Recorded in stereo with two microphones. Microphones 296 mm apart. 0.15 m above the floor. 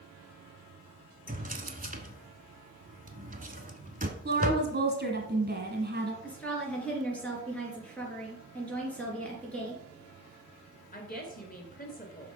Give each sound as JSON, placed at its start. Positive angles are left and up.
{"t": 1.3, "sound": "a drawer", "side_deg": -30, "distance_m": 1.0}
{"t": 4.2, "sound": "a woman speaking", "side_deg": -35, "distance_m": 1.2}
{"t": 6.2, "sound": "a woman speaking", "side_deg": 5, "distance_m": 2.5}
{"t": 10.9, "sound": "a woman speaking", "side_deg": 30, "distance_m": 1.9}